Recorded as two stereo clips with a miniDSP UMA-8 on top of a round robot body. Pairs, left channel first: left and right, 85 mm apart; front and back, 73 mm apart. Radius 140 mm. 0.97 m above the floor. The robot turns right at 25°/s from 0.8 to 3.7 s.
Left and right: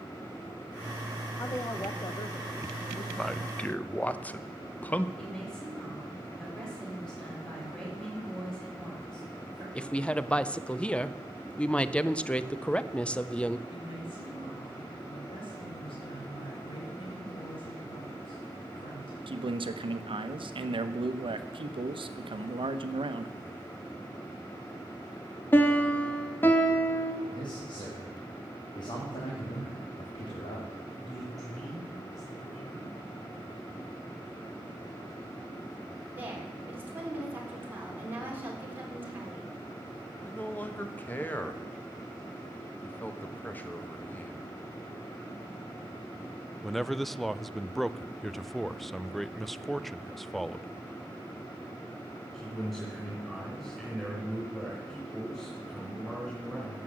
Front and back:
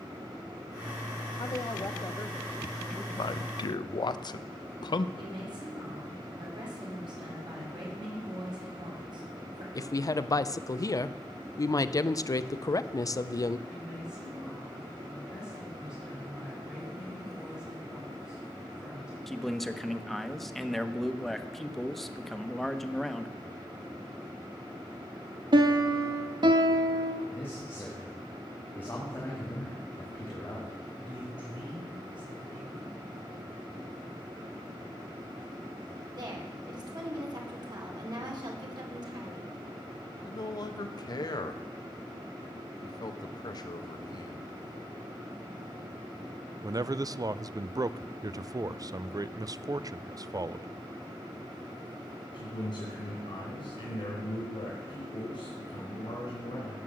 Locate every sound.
1.4 s a woman speaking: 30° left, 0.6 m; by 3.0 s 75° left, 0.6 m
3.1 s a man speaking: 5° left, 0.7 m; by 5.1 s 15° left, 0.7 m
5.2 s a woman speaking: 170° left, 5.5 m
9.8 s a woman speaking: 15° left, 0.7 m
13.7 s a woman speaking: 100° left, 4.5 m
19.3 s a man speaking: 90° right, 1.2 m
25.5 s a piano: 160° left, 1.0 m
27.3 s a man speaking: 60° left, 3 m
30.9 s a man speaking: straight behind, 8.5 m
36.2 s a woman speaking: 160° right, 3.5 m
40.2 s a man speaking: 20° left, 1.4 m
46.6 s a man speaking: straight behind, 0.6 m
52.3 s a man speaking: straight ahead, 4 m